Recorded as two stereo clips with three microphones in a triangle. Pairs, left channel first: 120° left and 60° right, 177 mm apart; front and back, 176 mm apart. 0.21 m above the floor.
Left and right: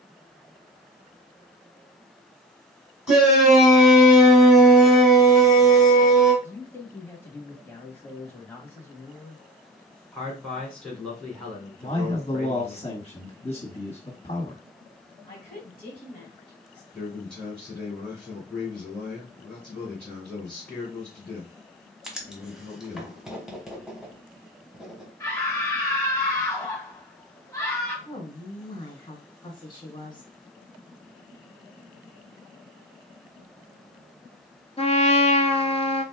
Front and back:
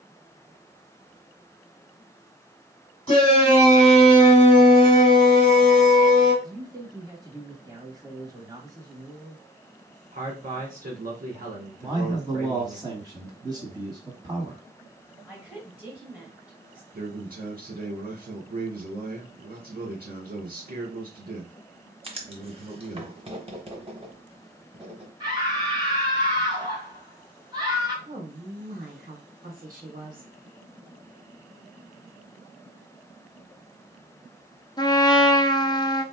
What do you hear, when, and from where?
3.1 s a shout: 25° left, 1.8 m
6.4 s a man speaking: 170° left, 1.1 m
10.1 s a man speaking: 155° right, 2.5 m
11.8 s a man speaking: 125° left, 1.7 m
15.2 s a woman speaking: 85° left, 1.8 m
16.9 s a man speaking: 155° right, 2 m
22.0 s writing: 145° right, 1.1 m
25.2 s a scream: 165° left, 1.5 m
28.1 s a woman speaking: 175° left, 2.0 m
34.8 s a trumpet: 70° left, 0.5 m